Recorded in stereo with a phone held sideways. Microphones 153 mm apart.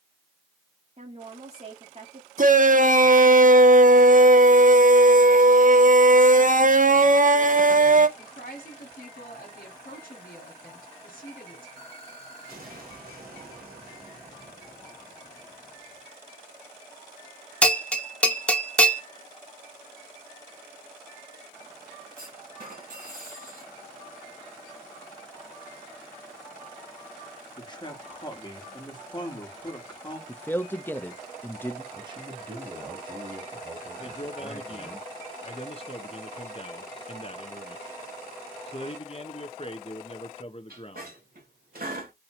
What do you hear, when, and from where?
1.0 s a woman speaking: 45° right (ahead or behind), 1.5 m
2.4 s a shout: 60° right (ahead or behind), 0.6 m
8.2 s a woman speaking: 70° left (ahead or behind), 1.8 m
11.8 s an explosion: 75° right (ahead or behind), 1.9 m
17.6 s a bell: 10° left (ahead or behind), 0.7 m
22.2 s a clunk: 70° right (ahead or behind), 1.8 m
27.6 s a man speaking: 30° left (ahead or behind), 1.3 m
30.3 s a man speaking: 15° left (ahead or behind), 0.5 m
31.9 s a man speaking: 30° right (ahead or behind), 1.9 m
34.0 s a man speaking: 40° left (ahead or behind), 0.5 m
40.7 s a squeak: 75° right (ahead or behind), 1.8 m